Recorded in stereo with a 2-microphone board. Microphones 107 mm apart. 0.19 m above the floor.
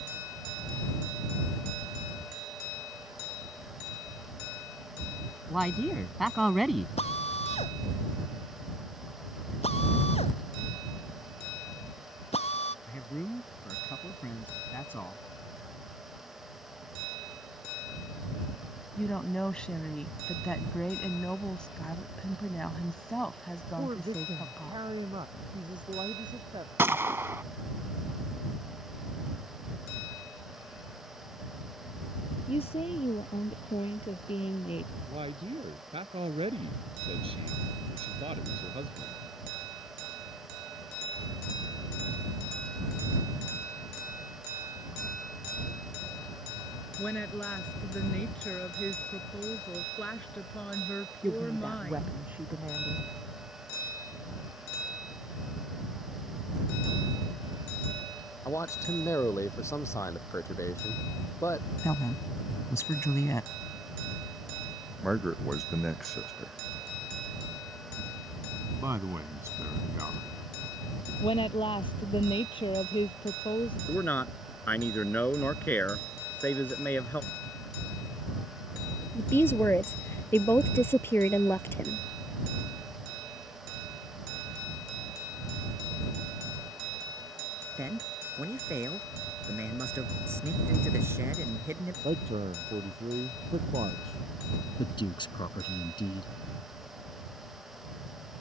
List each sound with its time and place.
5.5 s a man speaking: centre (ahead or behind)
7.0 s a drill: 80° left
12.8 s a man speaking: 20° left (ahead or behind)
19.0 s a woman speaking: 10° left (ahead or behind)
23.8 s a woman speaking: 45° right (ahead or behind)
26.8 s a gunshot: 20° right (ahead or behind)
32.5 s a woman speaking: 70° left (ahead or behind)
35.1 s a man speaking: 65° right (ahead or behind)
47.0 s a woman speaking: 10° left (ahead or behind)
51.2 s a woman speaking: 15° right (ahead or behind)
58.5 s a man speaking: 25° left (ahead or behind)
61.8 s a woman speaking: 30° left (ahead or behind)
65.0 s a man speaking: centre (ahead or behind)
68.8 s a man speaking: 25° right (ahead or behind)
71.2 s a woman speaking: 55° left (ahead or behind)
73.9 s a man speaking: 20° left (ahead or behind)
79.2 s a woman speaking: 20° left (ahead or behind)
87.8 s a man speaking: 25° right (ahead or behind)
92.0 s a man speaking: 80° right
94.8 s a man speaking: 50° left (ahead or behind)